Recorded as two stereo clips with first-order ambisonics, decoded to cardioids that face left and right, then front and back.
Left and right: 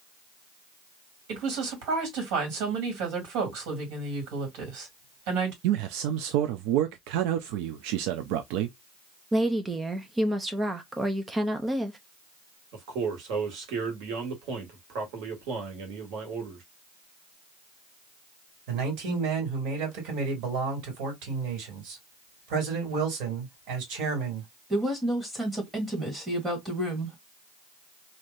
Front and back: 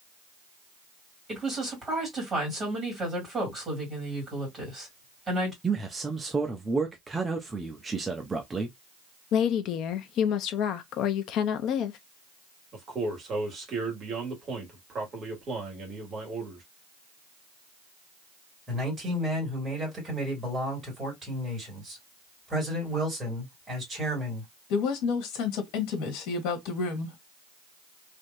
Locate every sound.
1.3 s a woman speaking: 105° right, 2.5 m
5.6 s a man speaking: 100° right, 0.5 m
9.3 s a woman speaking: 15° right, 0.6 m
12.7 s a man speaking: 115° right, 1.9 m
18.7 s a man speaking: 105° right, 2.5 m
24.7 s a woman speaking: 10° right, 1.4 m